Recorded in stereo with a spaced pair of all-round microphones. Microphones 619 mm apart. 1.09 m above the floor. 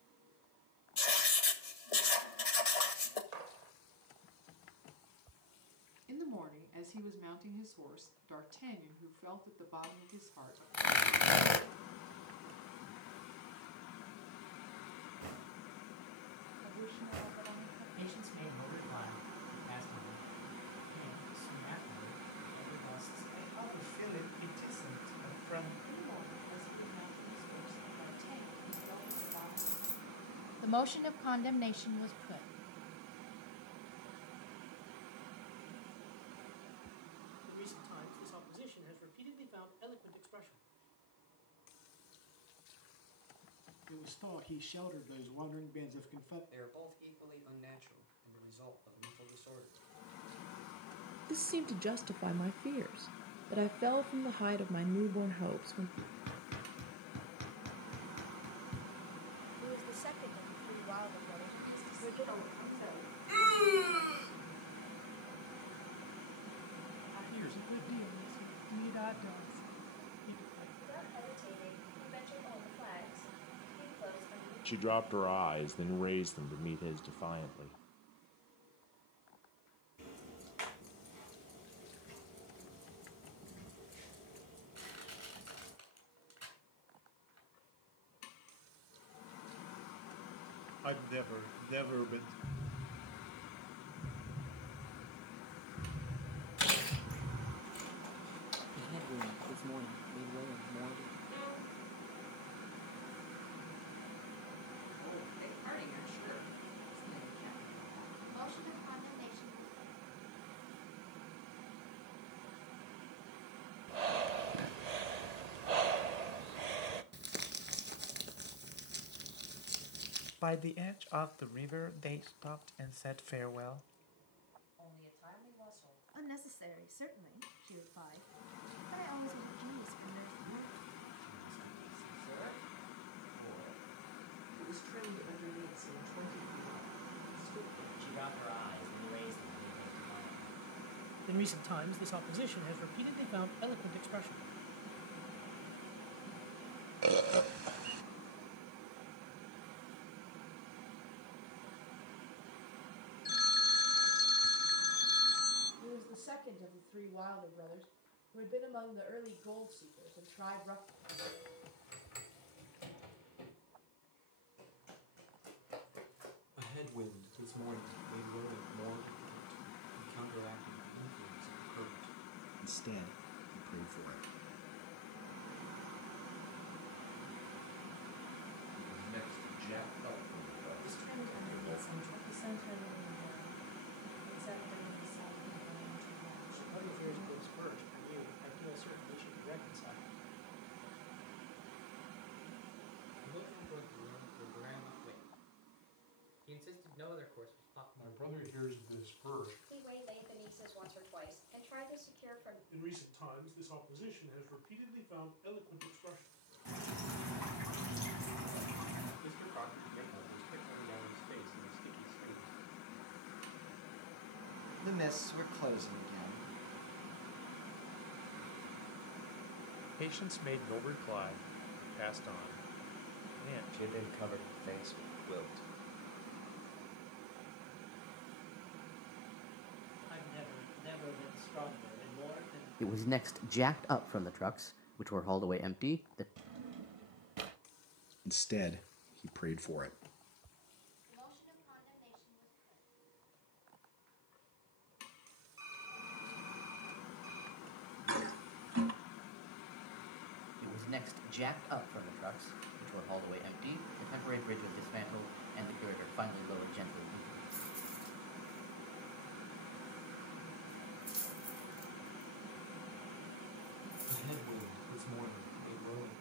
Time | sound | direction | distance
1.0 | writing | 65° left (ahead or behind) | 1.3 m
3.3 | a gunshot | 80° right | 1.1 m
6.1 | a woman speaking | 30° right (ahead or behind) | 3 m
10.7 | tearing paper | 45° left (ahead or behind) | 1.2 m
15.2 | knocking | 55° right (ahead or behind) | 0.8 m
16.6 | a woman speaking | 45° right (ahead or behind) | 1.5 m
18.0 | a man speaking | 30° right (ahead or behind) | 6.5 m
23.3 | a man speaking | 60° right (ahead or behind) | 3.5 m
25.9 | a woman speaking | 40° left (ahead or behind) | 4 m
28.7 | a dropped coin | 5° left (ahead or behind) | 2.5 m
30.6 | a woman speaking | 50° left (ahead or behind) | 0.9 m
37.5 | a man speaking | 75° right (ahead or behind) | 2.5 m
43.9 | a man speaking | 35° left (ahead or behind) | 2 m
46.5 | a man speaking | 60° right (ahead or behind) | 2.5 m
51.3 | a woman speaking | 15° right (ahead or behind) | 0.9 m
56.0 | hammering | 25° right (ahead or behind) | 4 m
59.6 | a woman speaking | 60° right (ahead or behind) | 1.0 m
61.4 | a woman speaking | 35° right (ahead or behind) | 4.5 m
63.3 | a scream | 50° right (ahead or behind) | 7 m
67.1 | a woman speaking | 40° left (ahead or behind) | 1.8 m
70.8 | a woman speaking | 50° right (ahead or behind) | 7.5 m
74.7 | a man speaking | 10° left (ahead or behind) | 0.7 m
80.0 | ticking | 30° right (ahead or behind) | 6 m
84.8 | crushing | 25° right (ahead or behind) | 3.5 m
90.8 | a man speaking | 65° right (ahead or behind) | 1.3 m
92.4 | an explosion | 5° right (ahead or behind) | 0.6 m
96.6 | chewing | 45° left (ahead or behind) | 5.5 m
98.8 | a man speaking | 10° right (ahead or behind) | 1.4 m
101.3 | a violin | 65° left (ahead or behind) | 2.5 m
105.0 | a woman speaking | 30° left (ahead or behind) | 2.5 m
108.2 | a woman speaking | 30° right (ahead or behind) | 3.5 m
113.9 | breathing | 80° right | 0.8 m
117.1 | crumpling | 15° right (ahead or behind) | 1.1 m
120.4 | a man speaking | 65° left (ahead or behind) | 0.9 m
124.8 | a woman speaking | 45° right (ahead or behind) | 7 m
126.2 | a woman speaking | 30° right (ahead or behind) | 1.7 m
130.4 | a man speaking | 45° right (ahead or behind) | 3 m
134.6 | a woman speaking | 15° right (ahead or behind) | 3 m
138.0 | a man speaking | 45° right (ahead or behind) | 4.5 m
141.3 | a man speaking | 55° right (ahead or behind) | 1.1 m
147.0 | a bird | 45° right (ahead or behind) | 0.5 m
153.2 | a phone ringing | 65° left (ahead or behind) | 1.1 m
155.8 | a woman speaking | 20° right (ahead or behind) | 5.5 m
160.9 | a bell | 50° left (ahead or behind) | 4 m
164.6 | running footsteps | 40° right (ahead or behind) | 4.5 m
166.6 | a man speaking | 70° right (ahead or behind) | 4 m
172.6 | a man speaking | 25° left (ahead or behind) | 0.8 m
178.8 | a man speaking | 10° right (ahead or behind) | 6 m
180.8 | a woman speaking | 35° right (ahead or behind) | 5.5 m
182.3 | a woman speaking | 5° right (ahead or behind) | 6.5 m
186.5 | a man speaking | 75° left (ahead or behind) | 2.5 m
193.2 | a man speaking | 20° right (ahead or behind) | 5 m
197.9 | a man speaking | 45° left (ahead or behind) | 5 m
199.7 | a woman speaking | 75° right (ahead or behind) | 4 m
202.7 | a man speaking | 80° right | 3.5 m
206.7 | dripping | 30° right (ahead or behind) | 5.5 m
209.2 | a man speaking | 50° left (ahead or behind) | 2.5 m
214.8 | a man speaking | 35° right (ahead or behind) | 1.5 m
220.0 | a man speaking | 80° left | 0.9 m
223.7 | a man speaking | 65° right (ahead or behind) | 1.8 m
230.1 | a man speaking | centre (ahead or behind) | 5.5 m
232.8 | a man speaking | 5° left (ahead or behind) | 0.6 m
236.4 | a drawer | 60° right (ahead or behind) | 0.7 m
238.2 | a man speaking | 15° left (ahead or behind) | 1.0 m
241.1 | a woman speaking | 50° right (ahead or behind) | 7.5 m
245.6 | typing on a keyboard | 5° right (ahead or behind) | 3 m
248.1 | a toilet flushing | 25° right (ahead or behind) | 1.3 m
250.6 | a man speaking | 55° right (ahead or behind) | 1.8 m
257.5 | keys jangling | 85° right | 3.5 m
264.1 | a man speaking | 45° right (ahead or behind) | 3 m